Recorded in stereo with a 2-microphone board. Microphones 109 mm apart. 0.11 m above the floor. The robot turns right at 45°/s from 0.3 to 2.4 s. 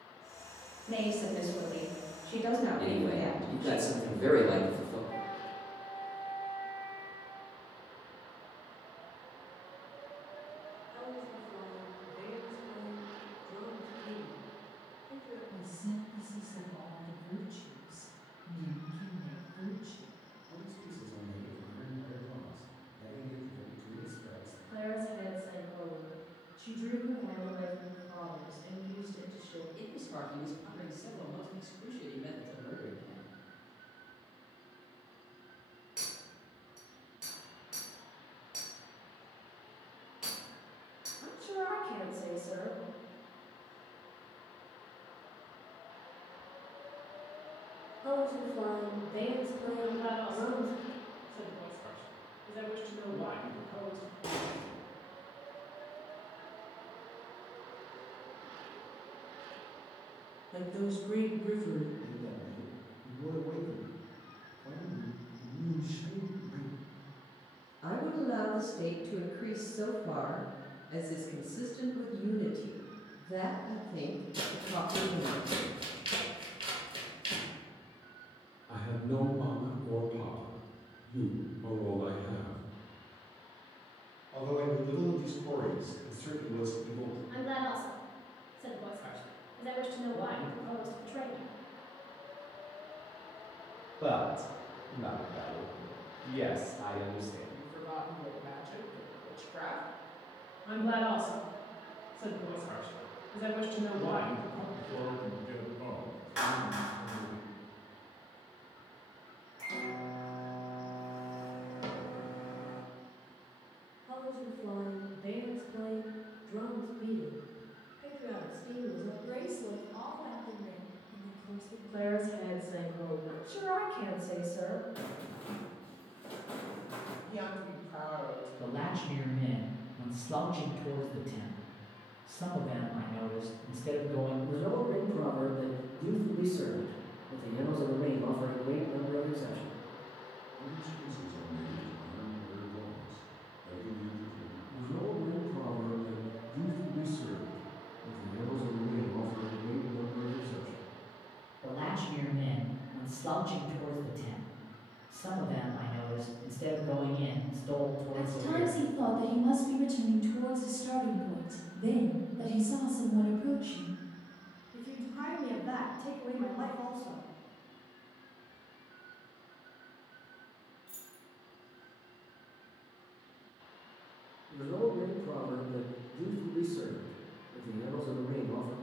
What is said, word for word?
Nay, said Miss Willie, she does not mean anyway, that. You've got something very like the fulfill. The synthesis of all the virtues, men can make virtue. All these pieces are made of green red laws, having the ability to express. Clara's head sank lower. She drew her hand away from her father's and used it to show. In his heart, he was pondering several most excruciating methods of murdering him. I'm sure I can't say, sir. Colors are flying, bands playing, drums. Said the voice harshly, as I wish to know why you proposed. Like those great rivers in that night, you would awaken. I would allow the state to increase so far as is consistent with unity. That, I think, is the proper limit. I have no mama or papa. You are all I have. Although I knew little of these quarries, it certainly was evil. I'm glad also, said the voice harshly, as I wish to know why you proposed to betray me. But, not that way. Yes, I understand. You've forgotten what magic or witchcraft? I'm glad also, said the voice harshly, as I wish to know why you proposed to betray me. Colors were flying, bands playing, drums beating. Patriotic steam was a bracelet all at the ring, and the close of Clara's head sank over. Sure, I can't say, sir. He ought to be proud. The Latchmere men went slouching towards the tent. Some of them, I noticed, instead of going, there's an old ring proverb that youth will be served, with the yellows of the ring offer a great number of exceptions. These pieces are made of iron red laws. There's an old ring proverb that youth will be served, with the yellows of the ring offer a great number of exceptions. The Latchmere men went slouching towards the tent. Some of them, I noticed, instead of going in, stole towards the rear. At times he thought that he must be returning towards his starting point, then that he saw someone approaching. If you deprive me of that, take away my life also. There's an old ring proverb that youth will be served, with the yellows of the ring offer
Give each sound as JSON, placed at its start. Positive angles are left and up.
{"t": 0.9, "sound": "a woman speaking", "side_deg": 5, "distance_m": 1.3}
{"t": 2.8, "sound": "a man speaking", "side_deg": -20, "distance_m": 1.3}
{"t": 5.1, "sound": "a flute", "side_deg": -15, "distance_m": 0.6}
{"t": 10.9, "sound": "a woman speaking", "side_deg": -20, "distance_m": 1.5}
{"t": 15.5, "sound": "a woman speaking", "side_deg": 25, "distance_m": 1.2}
{"t": 20.5, "sound": "a man speaking", "side_deg": 25, "distance_m": 1.7}
{"t": 24.7, "sound": "a woman speaking", "side_deg": -25, "distance_m": 1.2}
{"t": 29.7, "sound": "a man speaking", "side_deg": 0, "distance_m": 1.8}
{"t": 36.0, "sound": "a clink", "side_deg": -5, "distance_m": 1.4}
{"t": 41.2, "sound": "a woman speaking", "side_deg": -20, "distance_m": 1.1}
{"t": 48.0, "sound": "a woman speaking", "side_deg": 30, "distance_m": 1.9}
{"t": 49.8, "sound": "a woman speaking", "side_deg": 15, "distance_m": 1.2}
{"t": 54.2, "sound": "a gunshot", "side_deg": 60, "distance_m": 0.6}
{"t": 60.5, "sound": "a woman speaking", "side_deg": -5, "distance_m": 1.1}
{"t": 62.0, "sound": "a man speaking", "side_deg": -10, "distance_m": 1.2}
{"t": 67.8, "sound": "a woman speaking", "side_deg": 40, "distance_m": 1.9}
{"t": 74.3, "sound": "crumpling", "side_deg": -50, "distance_m": 1.2}
{"t": 78.7, "sound": "a man speaking", "side_deg": -15, "distance_m": 1.6}
{"t": 84.3, "sound": "a man speaking", "side_deg": 5, "distance_m": 2.0}
{"t": 87.3, "sound": "a woman speaking", "side_deg": -10, "distance_m": 1.4}
{"t": 94.0, "sound": "a man speaking", "side_deg": -10, "distance_m": 1.9}
{"t": 97.4, "sound": "a woman speaking", "side_deg": 0, "distance_m": 1.3}
{"t": 100.7, "sound": "a woman speaking", "side_deg": 20, "distance_m": 1.1}
{"t": 104.7, "sound": "a man speaking", "side_deg": 10, "distance_m": 1.1}
{"t": 106.4, "sound": "a clap", "side_deg": -5, "distance_m": 1.4}
{"t": 109.6, "sound": "a microwave", "side_deg": 30, "distance_m": 1.0}
{"t": 111.8, "sound": "a cupboard door", "side_deg": -40, "distance_m": 0.7}
{"t": 114.1, "sound": "a woman speaking", "side_deg": -15, "distance_m": 1.5}
{"t": 119.2, "sound": "a woman speaking", "side_deg": 30, "distance_m": 1.9}
{"t": 121.9, "sound": "a woman speaking", "side_deg": 30, "distance_m": 1.3}
{"t": 123.3, "sound": "a woman speaking", "side_deg": 20, "distance_m": 1.1}
{"t": 125.0, "sound": "a rattle", "side_deg": 15, "distance_m": 0.5}
{"t": 127.3, "sound": "a woman speaking", "side_deg": 25, "distance_m": 1.6}
{"t": 128.6, "sound": "a man speaking", "side_deg": -10, "distance_m": 1.9}
{"t": 134.4, "sound": "a man speaking", "side_deg": 40, "distance_m": 1.3}
{"t": 140.6, "sound": "a man speaking", "side_deg": -20, "distance_m": 1.1}
{"t": 144.7, "sound": "a man speaking", "side_deg": -25, "distance_m": 2.0}
{"t": 151.6, "sound": "a man speaking", "side_deg": -30, "distance_m": 1.9}
{"t": 158.1, "sound": "a woman speaking", "side_deg": -30, "distance_m": 1.6}
{"t": 164.7, "sound": "a woman speaking", "side_deg": -20, "distance_m": 1.1}
{"t": 170.9, "sound": "keys jangling", "side_deg": 5, "distance_m": 1.7}
{"t": 174.5, "sound": "a man speaking", "side_deg": -30, "distance_m": 1.2}